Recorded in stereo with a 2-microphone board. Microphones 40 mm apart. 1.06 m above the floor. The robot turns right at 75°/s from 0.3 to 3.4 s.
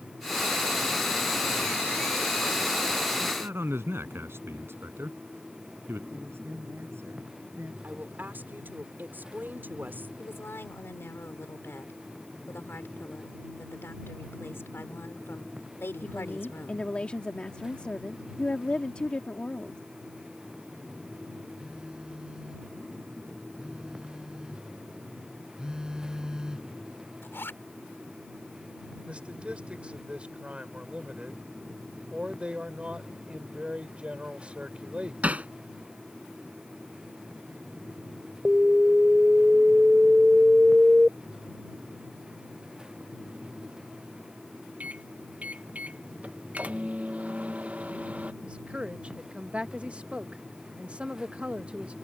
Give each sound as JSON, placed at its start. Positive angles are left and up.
{"t": 3.2, "sound": "a man speaking", "side_deg": -80}
{"t": 6.1, "sound": "a woman speaking", "side_deg": -80}
{"t": 7.8, "sound": "a woman speaking", "side_deg": -55}
{"t": 10.2, "sound": "a woman speaking", "side_deg": 80}
{"t": 16.0, "sound": "a woman speaking", "side_deg": 30}
{"t": 21.6, "sound": "a phone buzzing", "side_deg": -20}
{"t": 27.2, "sound": "a zipper", "side_deg": 70}
{"t": 29.1, "sound": "a man speaking", "side_deg": -30}
{"t": 35.2, "sound": "hammering", "side_deg": -35}
{"t": 38.5, "sound": "an alarm", "side_deg": -25}
{"t": 44.8, "sound": "a microwave", "side_deg": -40}
{"t": 48.4, "sound": "a woman speaking", "side_deg": -30}